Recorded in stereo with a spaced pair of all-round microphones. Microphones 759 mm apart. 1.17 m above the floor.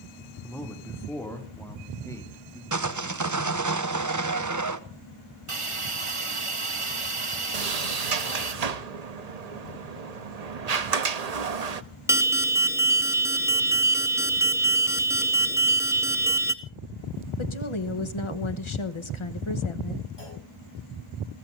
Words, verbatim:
a moment before one eight. But Julia was not one to show this kind of resentment.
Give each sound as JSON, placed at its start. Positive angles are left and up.
{"t": 0.4, "sound": "a man speaking", "side_deg": 5, "distance_m": 3.0}
{"t": 2.7, "sound": "sawing", "side_deg": -25, "distance_m": 0.7}
{"t": 5.5, "sound": "a hiss", "side_deg": -40, "distance_m": 1.2}
{"t": 7.5, "sound": "a sliding door", "side_deg": -55, "distance_m": 0.9}
{"t": 12.1, "sound": "an alarm", "side_deg": -5, "distance_m": 0.8}
{"t": 17.4, "sound": "a woman speaking", "side_deg": 40, "distance_m": 1.1}
{"t": 20.2, "sound": "a clunk", "side_deg": 80, "distance_m": 8.0}